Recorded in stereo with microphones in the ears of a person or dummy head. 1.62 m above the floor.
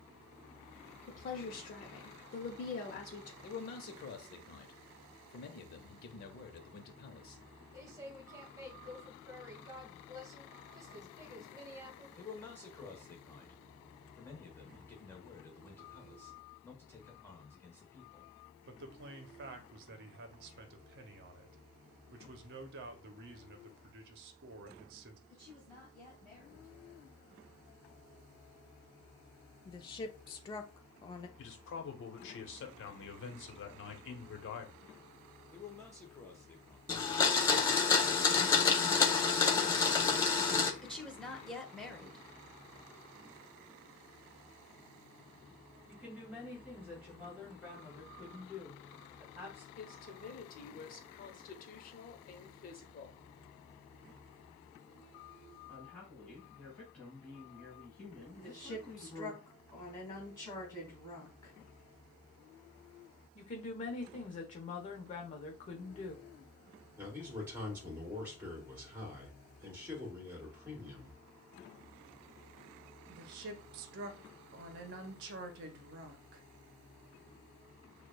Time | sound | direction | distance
1.1 | a woman speaking | 50° left (ahead or behind) | 0.8 m
3.4 | a man speaking | 55° left (ahead or behind) | 0.8 m
7.7 | a woman speaking | 20° right (ahead or behind) | 1.5 m
12.2 | a man speaking | 10° left (ahead or behind) | 1.2 m
18.7 | a man speaking | 60° right (ahead or behind) | 0.8 m
25.3 | a woman speaking | 5° left (ahead or behind) | 1.6 m
29.6 | a woman speaking | 25° left (ahead or behind) | 0.7 m
31.4 | a man speaking | 70° left (ahead or behind) | 1.1 m
35.5 | a man speaking | 10° left (ahead or behind) | 0.9 m
36.9 | a blender | 20° left (ahead or behind) | 0.6 m
40.8 | a woman speaking | 5° left (ahead or behind) | 0.8 m
45.9 | a woman speaking | 10° right (ahead or behind) | 2.5 m
49.8 | a woman speaking | 50° left (ahead or behind) | 1.0 m
55.7 | a woman speaking | 5° left (ahead or behind) | 3.5 m
58.4 | a woman speaking | 15° left (ahead or behind) | 2.5 m
63.4 | a woman speaking | 35° left (ahead or behind) | 1.1 m
67.0 | a man speaking | 15° right (ahead or behind) | 1.6 m
73.1 | a woman speaking | 60° right (ahead or behind) | 0.7 m